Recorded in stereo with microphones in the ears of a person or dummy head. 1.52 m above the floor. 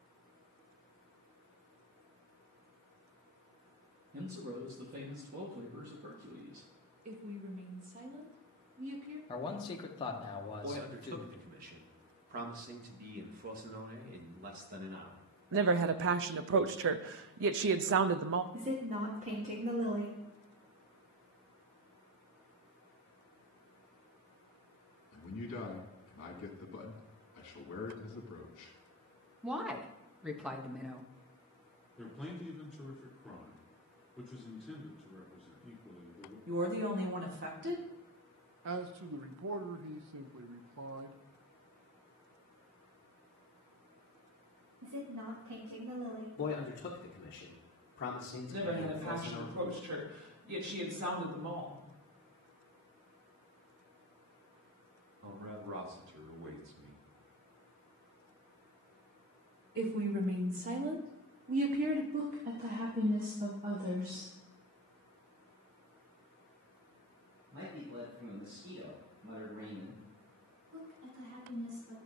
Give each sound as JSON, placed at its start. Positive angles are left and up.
{"t": 4.1, "sound": "a man speaking", "side_deg": -45, "distance_m": 1.4}
{"t": 7.0, "sound": "a woman speaking", "side_deg": -40, "distance_m": 1.7}
{"t": 9.3, "sound": "a man speaking", "side_deg": 20, "distance_m": 1.1}
{"t": 10.6, "sound": "a man speaking", "side_deg": -45, "distance_m": 1.3}
{"t": 15.5, "sound": "a woman speaking", "side_deg": -60, "distance_m": 0.5}
{"t": 18.5, "sound": "a woman speaking", "side_deg": -30, "distance_m": 1.1}
{"t": 25.1, "sound": "a man speaking", "side_deg": 65, "distance_m": 1.9}
{"t": 29.4, "sound": "a woman speaking", "side_deg": -10, "distance_m": 0.8}
{"t": 32.0, "sound": "a man speaking", "side_deg": 0, "distance_m": 3.0}
{"t": 36.5, "sound": "a woman speaking", "side_deg": -50, "distance_m": 1.4}
{"t": 38.6, "sound": "a man speaking", "side_deg": -75, "distance_m": 0.8}
{"t": 44.8, "sound": "a woman speaking", "side_deg": -80, "distance_m": 1.5}
{"t": 46.4, "sound": "a man speaking", "side_deg": 50, "distance_m": 1.0}
{"t": 48.5, "sound": "a woman speaking", "side_deg": -85, "distance_m": 2.5}
{"t": 55.2, "sound": "a man speaking", "side_deg": -65, "distance_m": 1.7}
{"t": 59.8, "sound": "a woman speaking", "side_deg": -40, "distance_m": 1.1}
{"t": 62.1, "sound": "a woman speaking", "side_deg": -35, "distance_m": 1.1}
{"t": 67.5, "sound": "a man speaking", "side_deg": -70, "distance_m": 3.5}
{"t": 70.7, "sound": "a woman speaking", "side_deg": -80, "distance_m": 3.0}